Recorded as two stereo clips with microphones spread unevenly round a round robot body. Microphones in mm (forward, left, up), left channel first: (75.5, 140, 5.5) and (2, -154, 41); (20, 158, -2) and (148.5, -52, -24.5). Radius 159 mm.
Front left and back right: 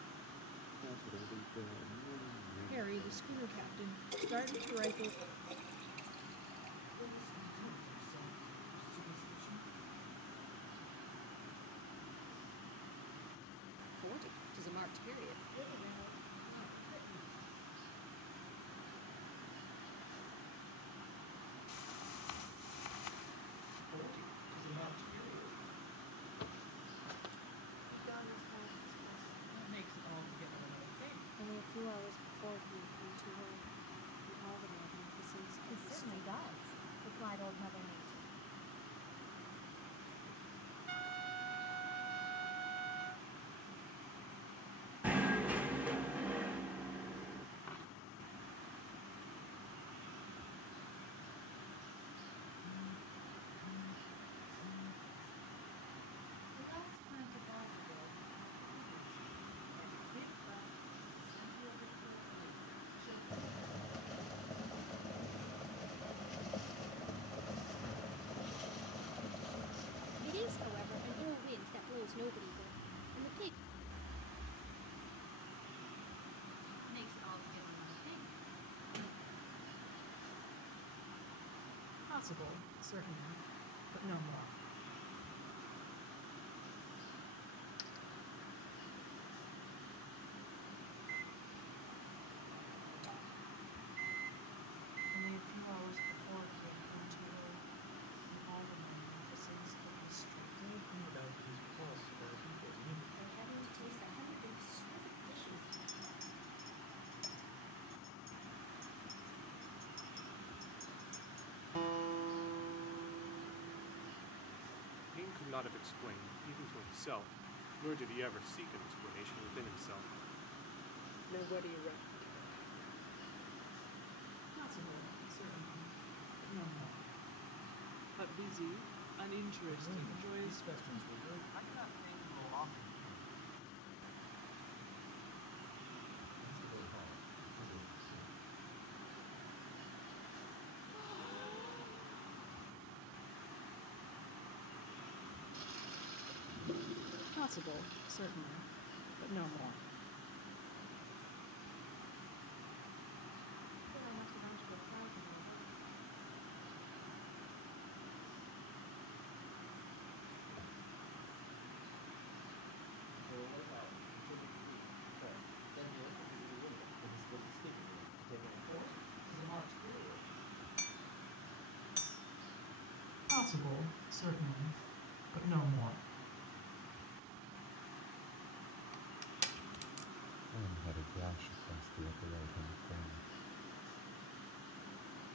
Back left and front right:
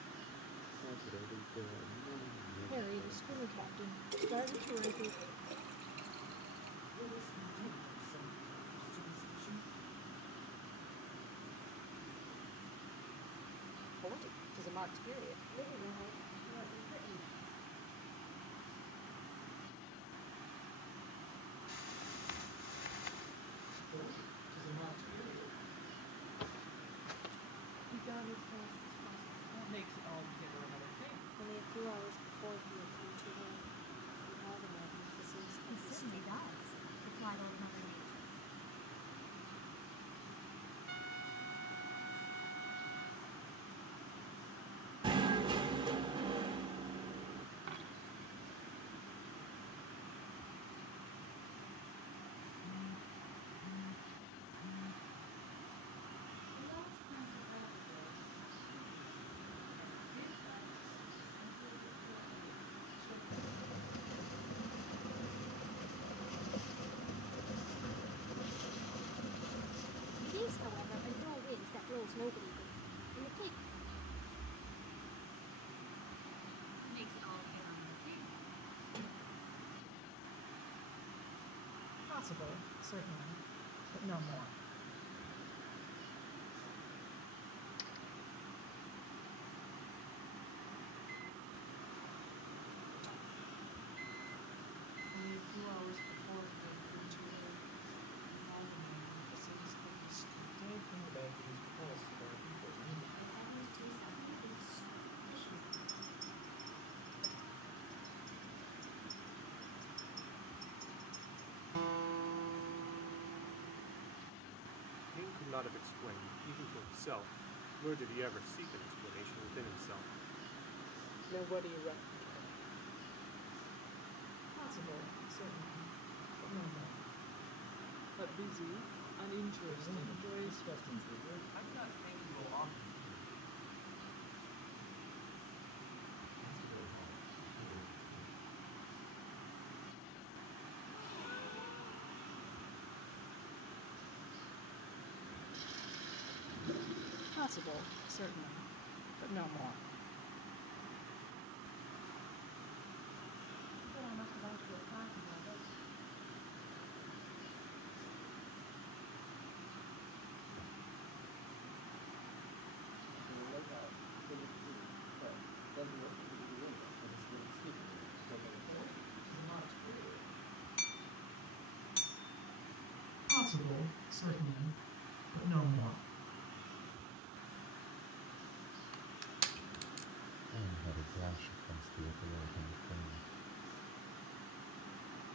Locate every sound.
0.8 s a man speaking: 40° right, 1.0 m; by 3.7 s 100° left, 1.5 m
2.7 s a woman speaking: 75° right, 0.7 m
4.1 s a splash: 70° right, 1.3 m
7.0 s a man speaking: 140° right, 7 m
13.9 s a woman speaking: 110° right, 0.8 m
15.5 s a woman speaking: 155° right, 4 m
21.7 s a whoosh: 90° left, 2.5 m
23.9 s a woman speaking: 90° right, 9 m
26.4 s footsteps: 135° left, 0.9 m; by 27.8 s 165° right, 1.6 m
27.9 s a woman speaking: 135° right, 1.6 m
29.5 s a woman speaking: 165° right, 4 m
31.4 s a woman speaking: 50° left, 1.0 m
35.7 s a woman speaking: 155° left, 1.9 m
40.9 s a trumpet: 80° right, 1.3 m
45.0 s knocking: 10° right, 0.5 m
47.7 s a dropped coin: 10° right, 0.6 m
52.6 s a phone buzzing: 65° left, 0.5 m
56.5 s a woman speaking: 105° right, 8.5 m
63.3 s boiling: 165° left, 1.2 m
70.2 s a woman speaking: 160° right, 0.8 m
72.5 s a zipper: 100° right, 9 m
76.8 s a woman speaking: 65° right, 4.5 m
78.9 s a sliding door: 120° right, 1.3 m
82.1 s a woman speaking: 155° right, 1.4 m
87.8 s a dropped coin: 120° left, 1.7 m
91.1 s a microwave: 100° right, 3 m
95.1 s a woman speaking: 85° right, 3 m
100.6 s a man speaking: 160° right, 5.5 m
103.2 s a woman speaking: 85° right, 7 m
105.7 s a clink: 140° right, 7 m
111.8 s a guitar: 35° right, 1.3 m
115.2 s a man speaking: straight ahead, 0.9 m
121.3 s a woman speaking: 65° left, 1.2 m
124.5 s a woman speaking: 175° right, 5.5 m
128.2 s a woman speaking: 130° right, 1.0 m
129.7 s a man speaking: 155° right, 6.5 m
131.5 s a man speaking: 125° left, 2.5 m
136.4 s a man speaking: 90° right, 7.5 m
140.8 s a gasp: 145° left, 2 m
145.5 s a toilet flushing: 55° right, 3 m
147.3 s a woman speaking: 100° left, 0.8 m
153.8 s a woman speaking: 150° right, 1.7 m
160.6 s a thud: 110° right, 8.5 m
163.1 s a man speaking: 135° right, 9.5 m
168.7 s a woman speaking: 85° right, 9.5 m
170.8 s hammering: 170° left, 1.5 m
173.3 s a woman speaking: 80° right, 5.5 m
178.9 s crushing: 35° right, 1.0 m
180.5 s a man speaking: 35° right, 1.6 m